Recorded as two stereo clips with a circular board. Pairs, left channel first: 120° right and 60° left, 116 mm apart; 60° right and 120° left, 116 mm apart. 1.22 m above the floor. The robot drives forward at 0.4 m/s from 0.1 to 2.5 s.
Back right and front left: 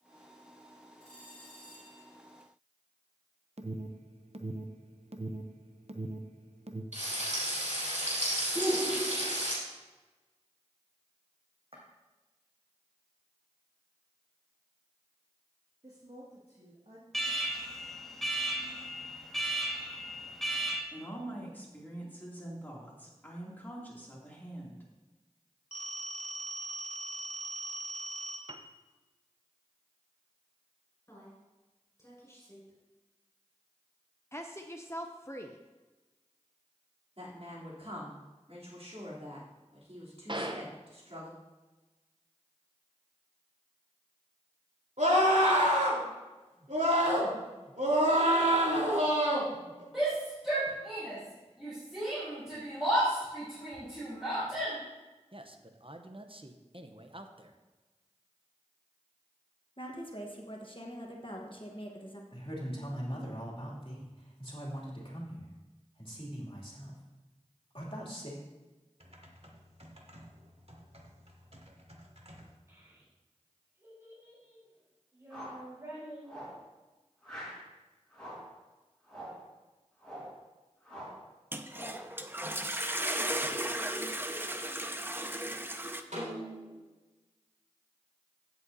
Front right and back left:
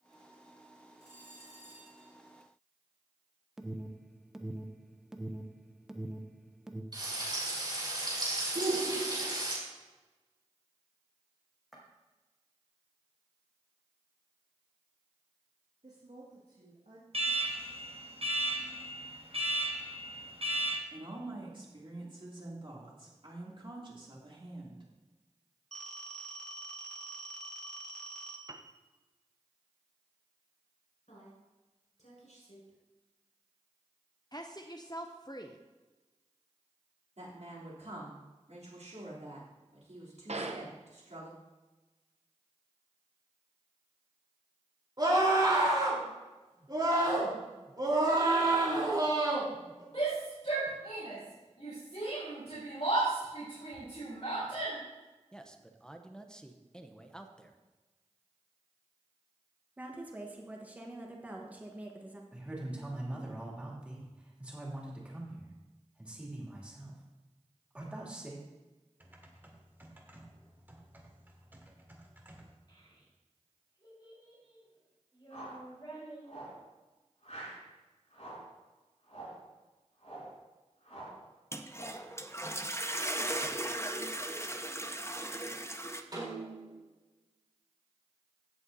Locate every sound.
1.0 s a bell: 40° right, 3.5 m; by 2.1 s 50° right, 3 m
3.6 s an alarm: 35° left, 0.7 m
6.9 s frying: 65° left, 5 m
8.6 s a shout: 145° left, 0.6 m
11.7 s footsteps: 30° left, 3 m
15.8 s a woman speaking: 95° left, 2 m
17.1 s an alarm: 155° left, 1.0 m
20.9 s a woman speaking: 165° left, 2.5 m
25.7 s a phone ringing: 145° right, 1.7 m
28.5 s a piano: 75° left, 0.6 m
31.1 s a woman speaking: 50° right, 5.5 m
34.3 s a woman speaking: 70° right, 0.6 m
37.2 s a woman speaking: 95° left, 3.5 m
40.3 s a gunshot: 105° left, 0.8 m
45.0 s a scream: 65° left, 4 m
49.9 s a shout: 25° right, 3.5 m
55.3 s a man speaking: 25° left, 0.8 m
59.8 s a woman speaking: 165° right, 1.3 m
62.3 s a man speaking: 160° right, 2.5 m
69.0 s typing on a keyboard: 50° left, 1.3 m
72.7 s a child speaking: 5° right, 4.5 m
75.3 s a whoosh: 35° right, 5.5 m
81.5 s a toilet flushing: 5° right, 0.6 m
86.1 s a snare drum: 65° left, 4 m